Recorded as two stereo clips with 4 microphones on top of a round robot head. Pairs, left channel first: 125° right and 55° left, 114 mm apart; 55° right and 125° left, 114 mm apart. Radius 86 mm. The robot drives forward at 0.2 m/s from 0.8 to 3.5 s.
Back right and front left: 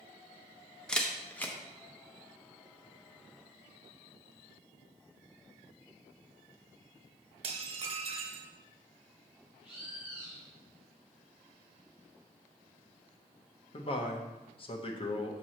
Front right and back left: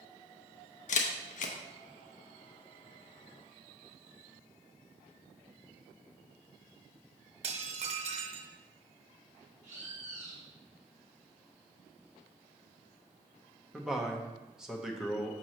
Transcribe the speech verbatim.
Goodbye, said the girl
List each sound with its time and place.
0.9 s a camera shutter: 40° right, 0.7 m; by 1.5 s 45° right, 0.6 m
7.4 s dishes clattering: 95° left, 0.7 m
9.6 s a bird: 135° left, 2.5 m
13.7 s a man speaking: 155° right, 1.0 m